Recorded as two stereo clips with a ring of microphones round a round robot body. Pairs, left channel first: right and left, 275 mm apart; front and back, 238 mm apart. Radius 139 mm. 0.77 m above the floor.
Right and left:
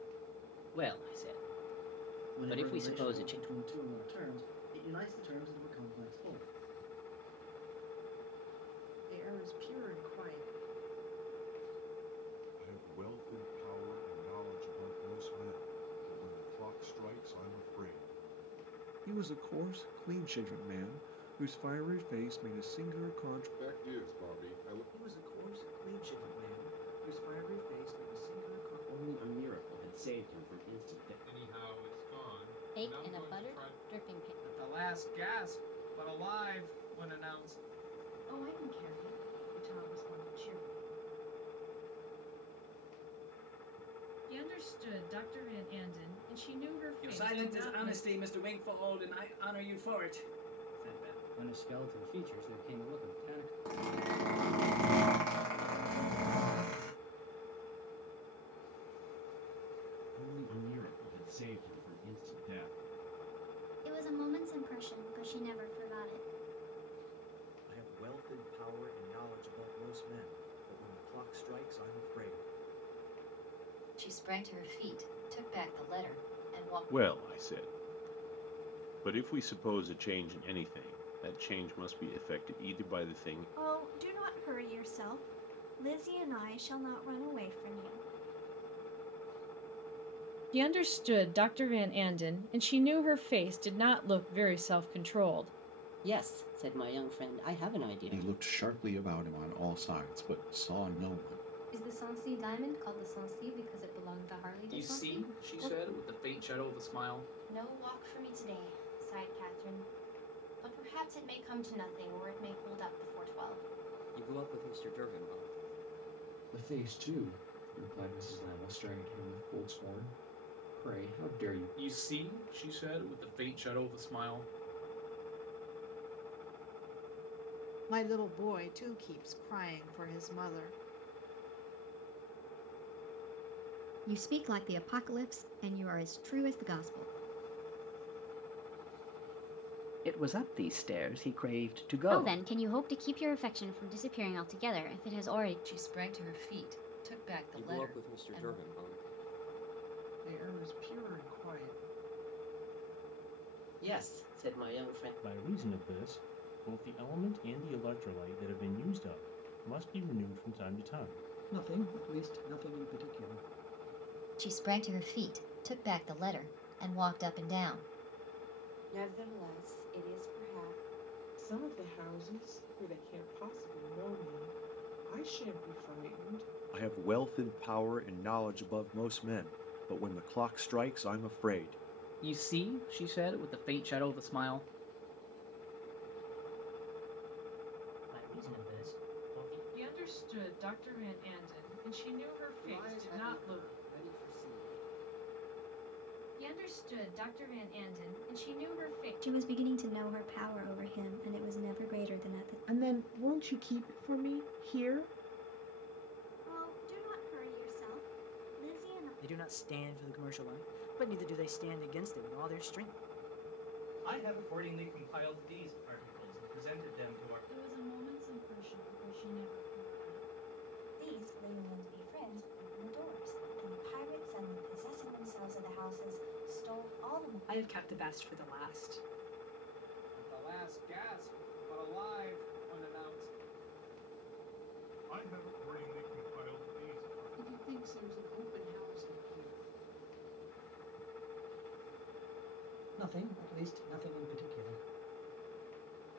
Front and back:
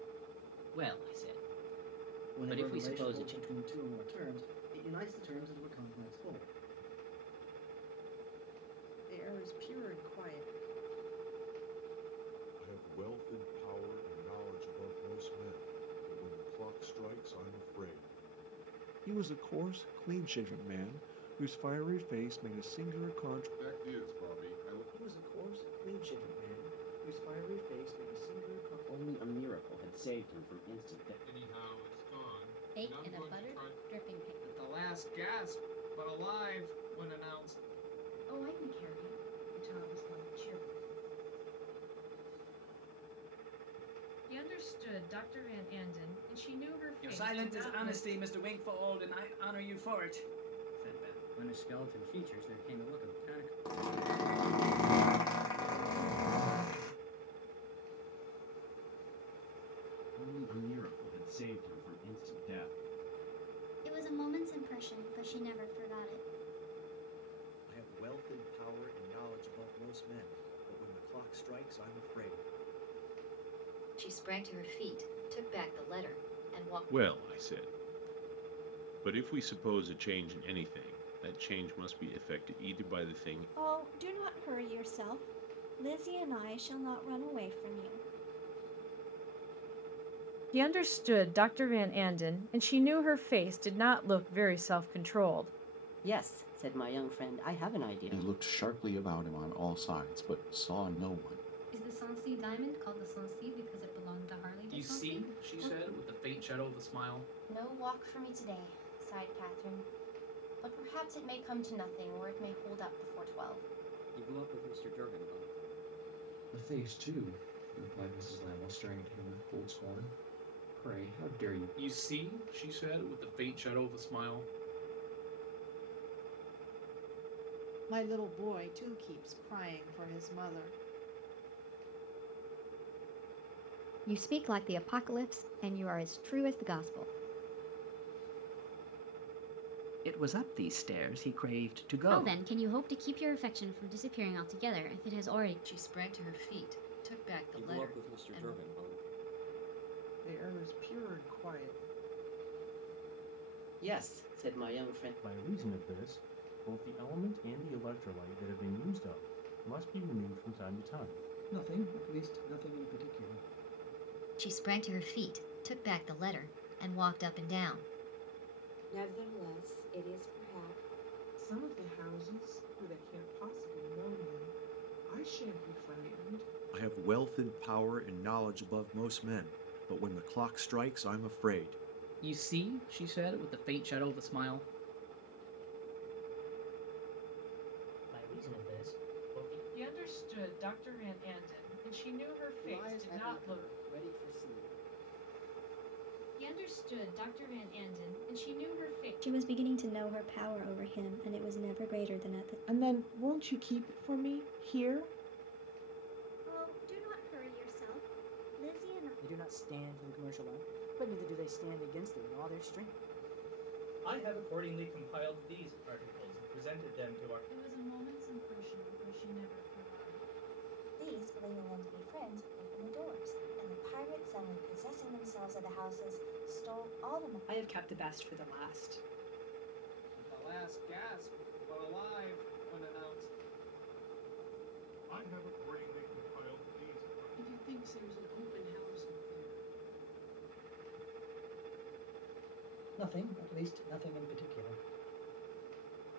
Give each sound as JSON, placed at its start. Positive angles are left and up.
{"t": 0.7, "sound": "a man speaking", "azimuth_deg": -175, "distance_m": 1.5}
{"t": 2.4, "sound": "a man speaking", "azimuth_deg": 130, "distance_m": 2.0}
{"t": 9.1, "sound": "a woman speaking", "azimuth_deg": 50, "distance_m": 1.6}
{"t": 12.6, "sound": "a man speaking", "azimuth_deg": 65, "distance_m": 2.5}
{"t": 19.1, "sound": "a man speaking", "azimuth_deg": 135, "distance_m": 0.6}
{"t": 23.6, "sound": "a man speaking", "azimuth_deg": 165, "distance_m": 2.0}
{"t": 24.9, "sound": "a man speaking", "azimuth_deg": 120, "distance_m": 2.5}
{"t": 28.9, "sound": "a man speaking", "azimuth_deg": 70, "distance_m": 1.2}
{"t": 31.2, "sound": "a man speaking", "azimuth_deg": 65, "distance_m": 7.5}
{"t": 32.8, "sound": "a woman speaking", "azimuth_deg": -150, "distance_m": 1.0}
{"t": 34.4, "sound": "a woman speaking", "azimuth_deg": 50, "distance_m": 5.5}
{"t": 38.3, "sound": "a woman speaking", "azimuth_deg": 35, "distance_m": 3.5}
{"t": 44.3, "sound": "a woman speaking", "azimuth_deg": 40, "distance_m": 5.5}
{"t": 47.0, "sound": "a man speaking", "azimuth_deg": 140, "distance_m": 1.7}
{"t": 51.4, "sound": "a man speaking", "azimuth_deg": 25, "distance_m": 2.0}
{"t": 53.6, "sound": "a zipper", "azimuth_deg": 70, "distance_m": 3.5}
{"t": 60.1, "sound": "a man speaking", "azimuth_deg": 55, "distance_m": 4.5}
{"t": 63.9, "sound": "a woman speaking", "azimuth_deg": 45, "distance_m": 2.5}
{"t": 67.7, "sound": "a man speaking", "azimuth_deg": 45, "distance_m": 1.4}
{"t": 74.0, "sound": "a woman speaking", "azimuth_deg": 85, "distance_m": 4.5}
{"t": 76.9, "sound": "a man speaking", "azimuth_deg": -170, "distance_m": 0.5}
{"t": 83.6, "sound": "a woman speaking", "azimuth_deg": 115, "distance_m": 1.8}
{"t": 90.5, "sound": "a woman speaking", "azimuth_deg": 115, "distance_m": 0.6}
{"t": 96.0, "sound": "a woman speaking", "azimuth_deg": 65, "distance_m": 0.9}
{"t": 98.1, "sound": "a man speaking", "azimuth_deg": 60, "distance_m": 1.0}
{"t": 101.7, "sound": "a woman speaking", "azimuth_deg": 170, "distance_m": 3.0}
{"t": 104.7, "sound": "a man speaking", "azimuth_deg": -165, "distance_m": 1.9}
{"t": 107.5, "sound": "a woman speaking", "azimuth_deg": 75, "distance_m": 4.0}
{"t": 114.2, "sound": "a man speaking", "azimuth_deg": -135, "distance_m": 0.8}
{"t": 116.5, "sound": "a man speaking", "azimuth_deg": 145, "distance_m": 2.0}
{"t": 121.8, "sound": "a man speaking", "azimuth_deg": 135, "distance_m": 2.5}
{"t": 127.9, "sound": "a woman speaking", "azimuth_deg": -135, "distance_m": 1.0}
{"t": 134.1, "sound": "a woman speaking", "azimuth_deg": 100, "distance_m": 0.6}
{"t": 140.1, "sound": "a man speaking", "azimuth_deg": 175, "distance_m": 0.9}
{"t": 142.1, "sound": "a woman speaking", "azimuth_deg": -175, "distance_m": 0.7}
{"t": 145.7, "sound": "a woman speaking", "azimuth_deg": 35, "distance_m": 1.6}
{"t": 147.6, "sound": "a man speaking", "azimuth_deg": -150, "distance_m": 0.8}
{"t": 150.2, "sound": "a woman speaking", "azimuth_deg": 100, "distance_m": 1.8}
{"t": 153.8, "sound": "a woman speaking", "azimuth_deg": 125, "distance_m": 2.5}
{"t": 155.2, "sound": "a man speaking", "azimuth_deg": -55, "distance_m": 0.9}
{"t": 161.5, "sound": "a man speaking", "azimuth_deg": -25, "distance_m": 1.2}
{"t": 164.4, "sound": "a woman speaking", "azimuth_deg": 15, "distance_m": 1.0}
{"t": 168.9, "sound": "a woman speaking", "azimuth_deg": 70, "distance_m": 3.5}
{"t": 171.4, "sound": "a woman speaking", "azimuth_deg": -175, "distance_m": 1.8}
{"t": 176.7, "sound": "a man speaking", "azimuth_deg": -175, "distance_m": 0.7}
{"t": 182.2, "sound": "a man speaking", "azimuth_deg": -170, "distance_m": 0.6}
{"t": 188.1, "sound": "a man speaking", "azimuth_deg": 125, "distance_m": 3.0}
{"t": 189.7, "sound": "a woman speaking", "azimuth_deg": 55, "distance_m": 6.0}
{"t": 192.6, "sound": "a man speaking", "azimuth_deg": 55, "distance_m": 1.8}
{"t": 196.4, "sound": "a woman speaking", "azimuth_deg": 70, "distance_m": 6.0}
{"t": 199.2, "sound": "a woman speaking", "azimuth_deg": 120, "distance_m": 1.6}
{"t": 202.7, "sound": "a woman speaking", "azimuth_deg": 125, "distance_m": 1.3}
{"t": 206.5, "sound": "a woman speaking", "azimuth_deg": 135, "distance_m": 2.5}
{"t": 209.2, "sound": "a man speaking", "azimuth_deg": -110, "distance_m": 0.6}
{"t": 214.0, "sound": "a man speaking", "azimuth_deg": 115, "distance_m": 3.5}
{"t": 217.5, "sound": "a woman speaking", "azimuth_deg": 45, "distance_m": 4.0}
{"t": 221.0, "sound": "a woman speaking", "azimuth_deg": 105, "distance_m": 3.5}
{"t": 227.5, "sound": "a woman speaking", "azimuth_deg": 120, "distance_m": 3.0}
{"t": 230.2, "sound": "a woman speaking", "azimuth_deg": 65, "distance_m": 6.0}
{"t": 235.1, "sound": "a man speaking", "azimuth_deg": 70, "distance_m": 7.0}
{"t": 237.4, "sound": "a woman speaking", "azimuth_deg": 40, "distance_m": 2.5}
{"t": 243.0, "sound": "a man speaking", "azimuth_deg": 60, "distance_m": 4.5}